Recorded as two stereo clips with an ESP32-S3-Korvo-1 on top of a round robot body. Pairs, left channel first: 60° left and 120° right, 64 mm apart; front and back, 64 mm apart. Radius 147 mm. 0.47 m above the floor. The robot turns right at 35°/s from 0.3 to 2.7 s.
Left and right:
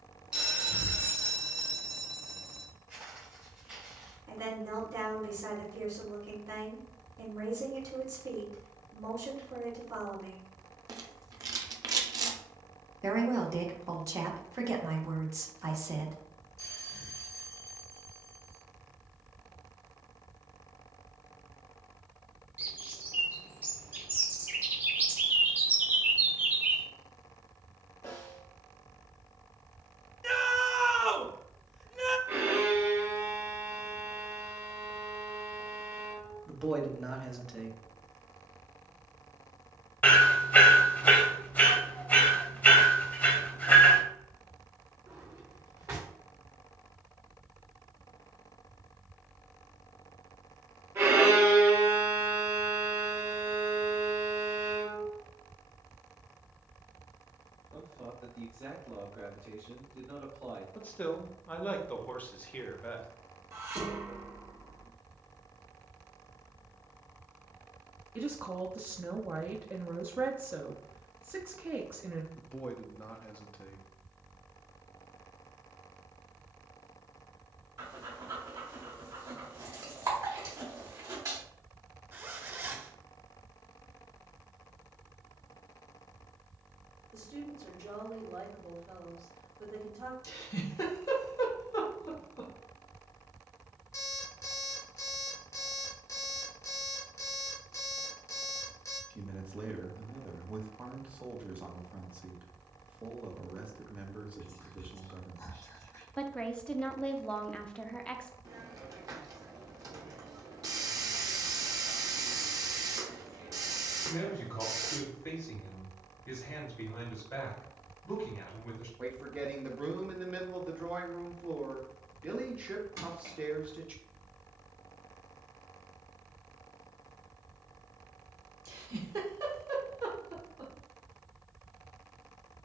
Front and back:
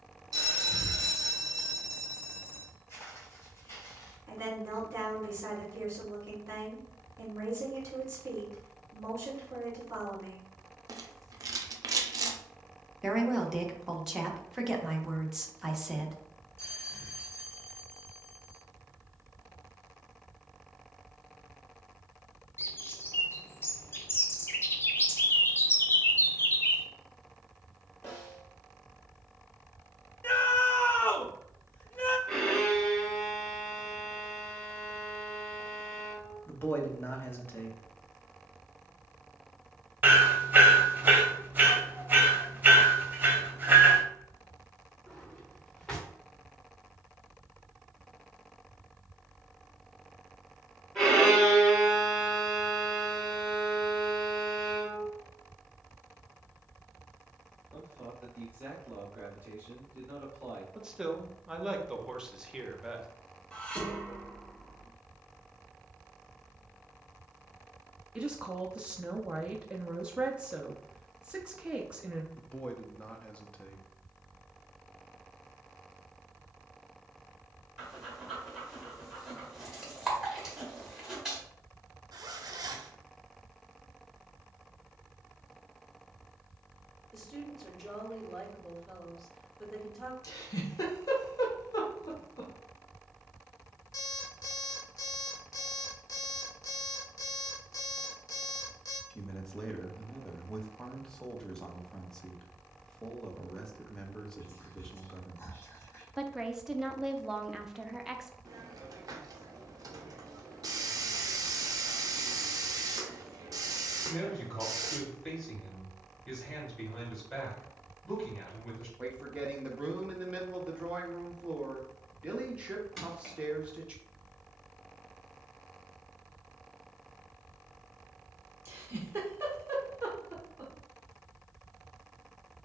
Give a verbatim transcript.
I then knelt down beside the fearsome-looking thing, and raising it to its feet, motioned for it to follow me. "Very well, Dick, old chap, forget my words," I said. The boy did not hesitate. One thought that the exact law of gravitation did not apply. But still, I like the horses here best. It is called the Snow White and Rose Red soap. Six cakes in a... The boy did not hesitate. The students are jolly, likable fellows, but they can talk... A few minutes later, another, with armed soldiers on the front seat, full of arrested members of the provisional government. But Grace did not live long after her ex... Manjikov stood facing him, his hands behind his back, looking at him with a... Quite forgetting the broom in the middle of the drawing room floor, Billy tripped upstairs to... Ch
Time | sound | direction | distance
0.3 | a bell | 160° left | 0.9 m
2.9 | footsteps | 55° right | 1.2 m
4.3 | a woman speaking | 140° right | 2 m
10.9 | a rattle | 150° right | 0.5 m
13.0 | a woman speaking | 95° right | 1.1 m
16.6 | a bell | 45° left | 2.0 m
22.6 | a bird | 55° right | 0.5 m
28.0 | a snare drum | 45° left | 2 m
30.2 | a scream | 35° right | 1.0 m
32.3 | a violin | 80° right | 1.3 m
36.5 | a man speaking | 40° right | 1.1 m
40.0 | hammering | 125° left | 0.8 m
45.1 | a drawer | 80° right | 1.5 m
51.0 | a violin | 85° right | 2 m
57.7 | a man speaking | 135° right | 1.4 m
60.8 | a man speaking | 110° left | 0.9 m
63.5 | dishes clattering | 75° right | 1.0 m
68.2 | a woman speaking | 125° right | 0.7 m
72.3 | a man speaking | 40° left | 0.7 m
77.8 | breathing | 100° right | 2.5 m
82.1 | a zipper | 175° right | 0.7 m
87.1 | a woman speaking | 90° right | 1.7 m
90.2 | a giggle | 25° left | 1.0 m
93.9 | an alarm clock | 25° left | 1.0 m
99.1 | a man speaking | 75° right | 1.0 m
104.4 | whispering | 40° left | 0.9 m
106.2 | a woman speaking | 110° left | 0.7 m
108.5 | a hiss | 150° right | 0.7 m
114.0 | a man speaking | 75° left | 1.8 m
119.0 | a man speaking | 140° right | 1.1 m
123.0 | crushing | 90° right | 2.0 m
128.7 | a giggle | 130° right | 1.4 m